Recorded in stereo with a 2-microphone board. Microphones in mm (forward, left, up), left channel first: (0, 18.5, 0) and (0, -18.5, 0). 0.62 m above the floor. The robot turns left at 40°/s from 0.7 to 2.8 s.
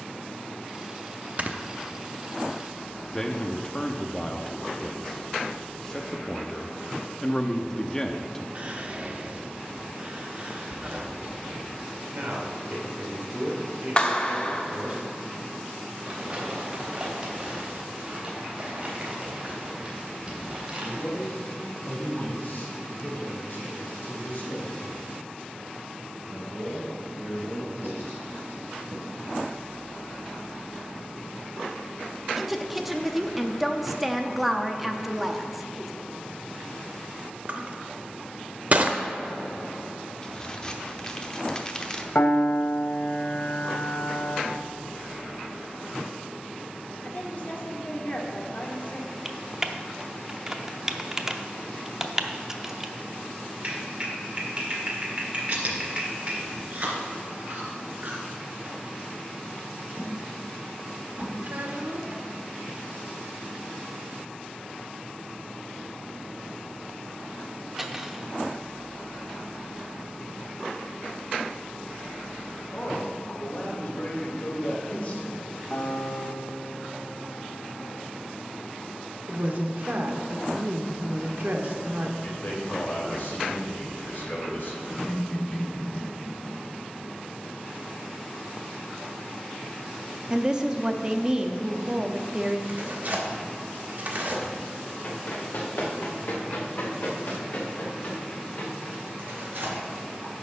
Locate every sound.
1.4 s snoring: 45° right (ahead or behind), 0.7 m
3.1 s a man speaking: 15° left (ahead or behind), 0.6 m
8.6 s whispering: 35° right (ahead or behind), 1.2 m
12.1 s a man speaking: 45° right (ahead or behind), 2.5 m
14.0 s a clap: 35° left (ahead or behind), 1.0 m
16.0 s crumpling: 30° right (ahead or behind), 3.5 m
20.8 s a man speaking: 55° left (ahead or behind), 3.5 m
26.2 s a man speaking: 70° right (ahead or behind), 3 m
27.8 s writing: 85° right, 3.5 m
32.4 s a woman speaking: 5° right (ahead or behind), 0.7 m
37.5 s crushing: 40° right (ahead or behind), 0.9 m
40.2 s a crack: 20° left (ahead or behind), 0.8 m
42.1 s a piano: 70° left (ahead or behind), 0.8 m
47.0 s a woman speaking: 45° left (ahead or behind), 1.8 m
49.2 s typing on a keyboard: 15° right (ahead or behind), 0.6 m
53.6 s a clap: 35° right (ahead or behind), 2.0 m
55.5 s chewing: 50° right (ahead or behind), 2.5 m
60.0 s a whoosh: 40° right (ahead or behind), 1.5 m
61.4 s a child speaking: 55° right (ahead or behind), 1.1 m
67.8 s cutlery clinking: 5° right (ahead or behind), 0.6 m
72.7 s a man speaking: 45° left (ahead or behind), 3 m
75.7 s a piano: 40° left (ahead or behind), 1.0 m
79.3 s a woman speaking: 50° right (ahead or behind), 1.3 m
82.2 s a man speaking: 65° left (ahead or behind), 3 m
84.9 s laughter: 10° left (ahead or behind), 1.3 m
90.3 s a woman speaking: 20° right (ahead or behind), 0.6 m
92.7 s tearing paper: 55° right (ahead or behind), 1.6 m
95.0 s running footsteps: 65° left (ahead or behind), 3 m; by 99.0 s 50° left (ahead or behind), 5 m
99.2 s tearing paper: 70° right (ahead or behind), 3 m